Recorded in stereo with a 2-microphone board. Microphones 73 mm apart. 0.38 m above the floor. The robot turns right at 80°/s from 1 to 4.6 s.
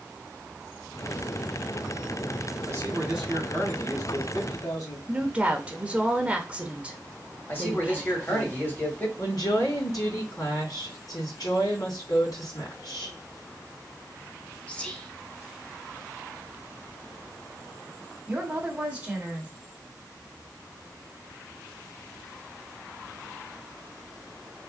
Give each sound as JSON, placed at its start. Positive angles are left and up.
{"t": 2.7, "sound": "a man speaking", "azimuth_deg": -50, "distance_m": 2.5}
{"t": 5.1, "sound": "a woman speaking", "side_deg": -20, "distance_m": 0.8}
{"t": 7.5, "sound": "a man speaking", "side_deg": 25, "distance_m": 2.5}
{"t": 9.2, "sound": "a woman speaking", "side_deg": 60, "distance_m": 2.5}
{"t": 14.7, "sound": "whispering", "side_deg": 15, "distance_m": 0.9}
{"t": 18.3, "sound": "a woman speaking", "side_deg": -20, "distance_m": 1.4}